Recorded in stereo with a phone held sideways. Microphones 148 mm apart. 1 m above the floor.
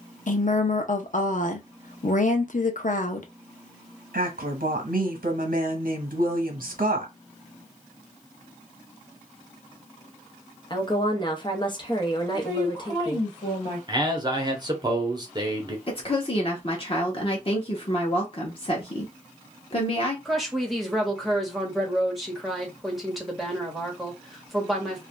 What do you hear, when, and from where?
0.3 s a woman speaking: 60° left (ahead or behind), 0.6 m
4.1 s a woman speaking: 75° right (ahead or behind), 1.0 m
10.7 s a woman speaking: 30° left (ahead or behind), 0.8 m
12.3 s a woman speaking: 30° left (ahead or behind), 1.4 m
13.9 s a man speaking: 30° right (ahead or behind), 0.9 m
15.9 s a woman speaking: 40° left (ahead or behind), 0.9 m
20.2 s a woman speaking: centre (ahead or behind), 1.1 m